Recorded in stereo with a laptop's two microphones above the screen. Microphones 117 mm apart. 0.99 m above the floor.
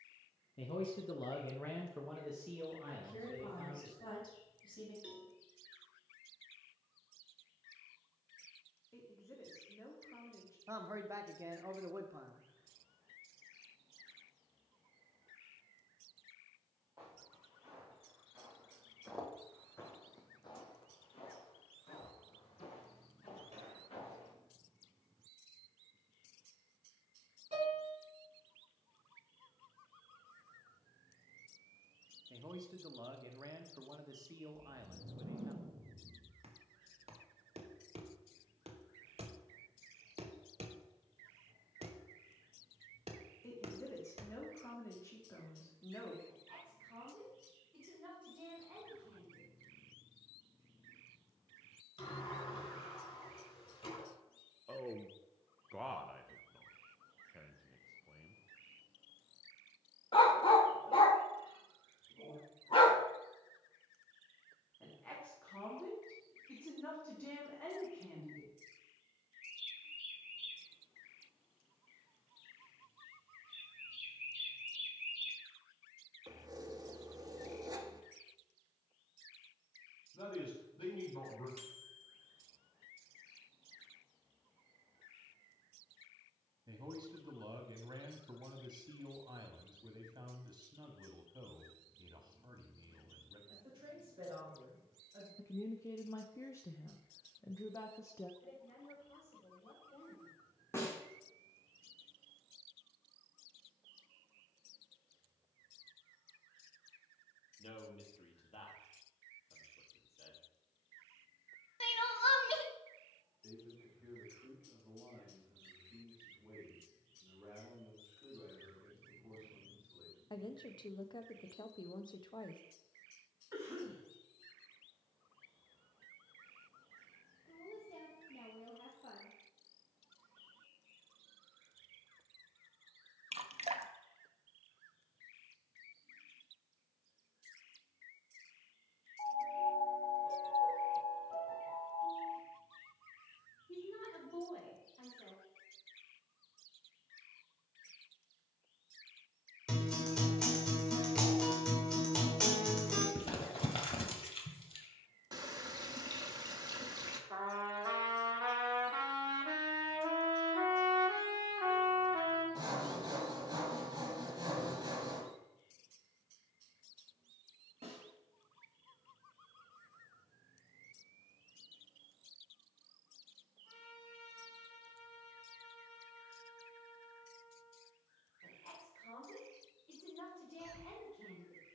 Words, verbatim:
They hoisted the lug and ran for one of the seal islands where they found. Purifies, but you see, Mc- it exhibits no prominent. Tom hurried back again over the woodpile. They hoisted the lug and ran for one of the seal islands where they found. It exhibits no prominent cheekbones, no. That's common. It's enough to jam any candy. Oh, God, I hope not, Carrington exclaimed. An ex-convict? It's enough to jam any candidate. That is, they need not bring... They hoisted the lug and ran for one of the seal islands where they found a snug little cove, ate a hearty meal, and... Re- As the train sped onward, I communicated my fears to him and drew back a step. But if none were possible, what then? No mystery to that, Thunderfoot said. They don't love me! David could hear the creak of the lines as the beams swayed and the rattling of the screwdriver against the porcelain insulator. I ventured to look up at the Kelpie once or twice. The wool is down. Now we'll have fun. He's not a boy, I said. An ex-convict? It's enough to jam any candidate.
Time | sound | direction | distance
0.6 | a man speaking | 60° left (ahead or behind) | 0.9 m
2.9 | a woman speaking | 50° left (ahead or behind) | 4.5 m
5.0 | a cowbell | 10° right (ahead or behind) | 1.2 m
8.9 | a woman speaking | 25° left (ahead or behind) | 1.8 m
10.7 | a man speaking | 25° right (ahead or behind) | 1.1 m
17.0 | footsteps | 30° right (ahead or behind) | 3 m
23.5 | a gunshot | 75° right (ahead or behind) | 2.5 m
27.5 | a piano | 80° right | 4 m
32.3 | a man speaking | 35° right (ahead or behind) | 1.2 m
34.5 | a whoosh | 75° right (ahead or behind) | 1.3 m
36.4 | knocking | 65° right (ahead or behind) | 0.9 m
43.4 | a woman speaking | 25° left (ahead or behind) | 1.7 m
46.3 | a woman speaking | 20° right (ahead or behind) | 3.5 m
52.0 | a sliding door | 55° left (ahead or behind) | 4.5 m
54.7 | a man speaking | centre (ahead or behind) | 0.5 m
60.1 | a dog barking | 55° left (ahead or behind) | 1.0 m
64.8 | a woman speaking | 10° left (ahead or behind) | 2 m
69.4 | a bird | 85° left | 3.5 m
76.3 | keys jangling | 35° right (ahead or behind) | 1.0 m
80.1 | a man speaking | 55° left (ahead or behind) | 3.5 m
81.6 | a microwave | 70° right (ahead or behind) | 0.8 m
86.7 | a man speaking | 45° right (ahead or behind) | 1.5 m
93.5 | a woman speaking | 40° right (ahead or behind) | 4.5 m
95.4 | a woman speaking | 25° left (ahead or behind) | 0.8 m
98.4 | a woman speaking | 80° left | 3.5 m
100.7 | a snare drum | 25° left (ahead or behind) | 2.0 m
107.6 | a man speaking | 65° left (ahead or behind) | 1.7 m
111.8 | crying | 60° left (ahead or behind) | 1.1 m
113.4 | a man speaking | 15° right (ahead or behind) | 3 m
120.3 | a woman speaking | 45° left (ahead or behind) | 0.8 m
123.5 | a cough | 25° right (ahead or behind) | 2 m
127.5 | a woman speaking | 60° left (ahead or behind) | 1.5 m
133.3 | dripping | 70° right (ahead or behind) | 0.6 m
139.2 | a piano | 75° left (ahead or behind) | 4 m
143.7 | a woman speaking | 75° left (ahead or behind) | 3 m
149.7 | a guitar | 5° left (ahead or behind) | 1.8 m
153.2 | crumpling | 55° left (ahead or behind) | 1.3 m
155.3 | a running tap | 35° right (ahead or behind) | 1.0 m
157.3 | a trumpet | 35° right (ahead or behind) | 1.0 m
162.6 | sawing | 40° right (ahead or behind) | 1.3 m
167.8 | a snare drum | 80° right | 2.5 m
173.7 | a trumpet | 90° left | 5 m
178.4 | a woman speaking | 80° left | 3 m
180.6 | a cough | centre (ahead or behind) | 1.6 m